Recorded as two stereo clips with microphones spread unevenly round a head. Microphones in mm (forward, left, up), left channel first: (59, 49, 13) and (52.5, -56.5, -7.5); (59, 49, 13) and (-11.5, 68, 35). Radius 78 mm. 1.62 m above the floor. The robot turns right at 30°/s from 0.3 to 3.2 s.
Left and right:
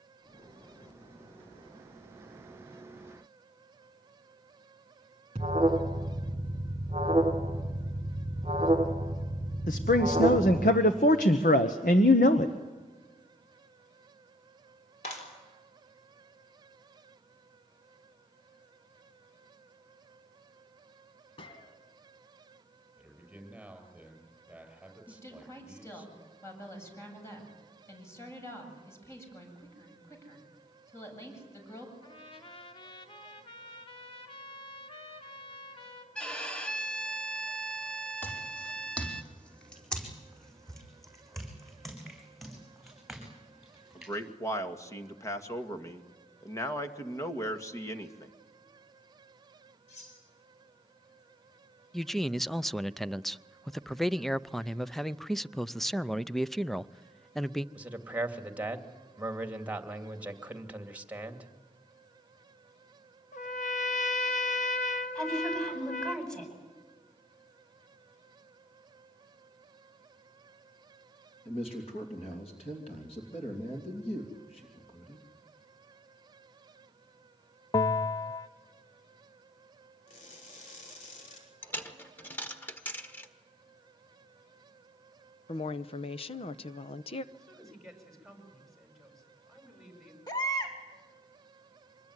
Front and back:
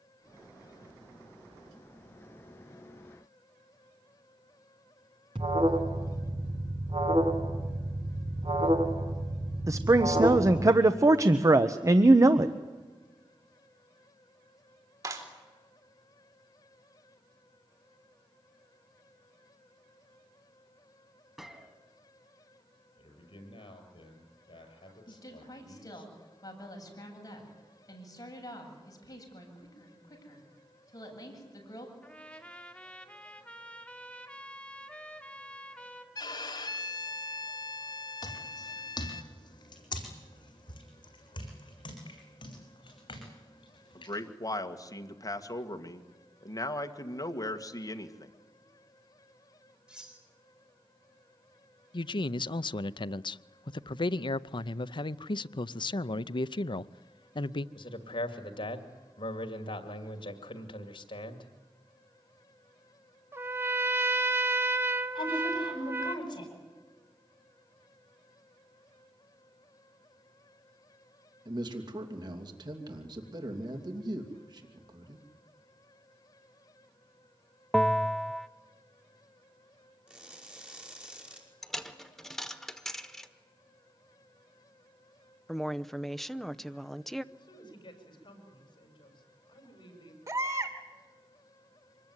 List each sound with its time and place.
5.3 s an alarm: 150° right, 1.5 m
9.7 s a man speaking: 115° left, 1.0 m
15.0 s a clap: 130° left, 4 m
21.4 s a gunshot: 90° left, 2.5 m
23.0 s a man speaking: 15° right, 7 m
25.1 s a woman speaking: 25° left, 8.5 m
32.0 s a trumpet: 65° left, 2 m
36.1 s a violin: 15° left, 2.5 m
38.2 s footsteps: 20° left, 4 m; by 44.1 s 5° right, 10 m
44.0 s a man speaking: 25° left, 2 m
49.9 s cutlery clinking: 90° left, 6.5 m
51.9 s a man speaking: straight ahead, 0.6 m
57.8 s a man speaking: 15° right, 2.5 m
63.3 s a trumpet: 110° left, 1.2 m
65.2 s a woman speaking: 5° left, 9 m
71.5 s a man speaking: 140° left, 3 m
77.7 s a bell: 90° left, 0.5 m
80.1 s crushing: 90° left, 5.5 m
81.6 s a dropped coin: 100° left, 1.4 m
85.5 s a woman speaking: 80° left, 0.8 m
87.3 s a woman speaking: straight ahead, 7 m
90.3 s a baby crying: 140° left, 2.5 m